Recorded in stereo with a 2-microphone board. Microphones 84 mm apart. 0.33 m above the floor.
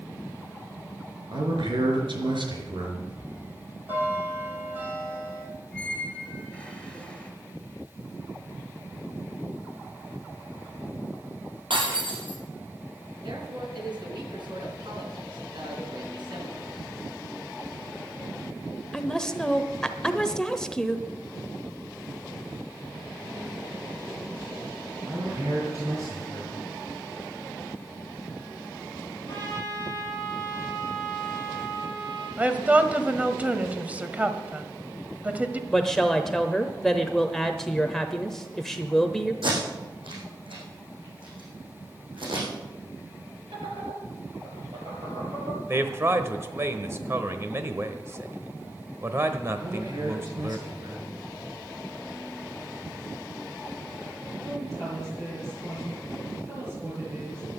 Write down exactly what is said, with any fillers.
I repaired into my stateroom. Therefore, it is the weaker sort of politics that I would bring to I must know, I, I must ask you. I repaired into my stateroom. I have thought of an alternative, Sir Captain, but it... De- but shall I tell her that it will add to your happiness if she will be yours? They have tried to explain this coloring in many ways, say, but I do not think you will learn. Tell us what it is.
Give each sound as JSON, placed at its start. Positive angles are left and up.
{"t": 1.3, "sound": "a man speaking", "side_deg": -75, "distance_m": 4.5}
{"t": 3.1, "sound": "a bell", "side_deg": -25, "distance_m": 4.5}
{"t": 5.7, "sound": "a squeak", "side_deg": 15, "distance_m": 3.5}
{"t": 11.7, "sound": "breaking glass", "side_deg": -80, "distance_m": 5.0}
{"t": 13.2, "sound": "a man speaking", "side_deg": -65, "distance_m": 5.0}
{"t": 18.9, "sound": "a woman speaking", "side_deg": 10, "distance_m": 1.0}
{"t": 25.1, "sound": "a man speaking", "side_deg": -40, "distance_m": 3.0}
{"t": 29.3, "sound": "a trumpet", "side_deg": -65, "distance_m": 8.5}
{"t": 32.4, "sound": "a woman speaking", "side_deg": -20, "distance_m": 1.3}
{"t": 35.7, "sound": "a woman speaking", "side_deg": 5, "distance_m": 0.9}
{"t": 39.4, "sound": "tape being pulled", "side_deg": -85, "distance_m": 5.5}
{"t": 43.5, "sound": "laughter", "side_deg": -75, "distance_m": 6.5}
{"t": 45.7, "sound": "a man speaking", "side_deg": -35, "distance_m": 1.1}
{"t": 49.6, "sound": "a man speaking", "side_deg": -55, "distance_m": 6.0}
{"t": 54.4, "sound": "a woman speaking", "side_deg": -40, "distance_m": 6.5}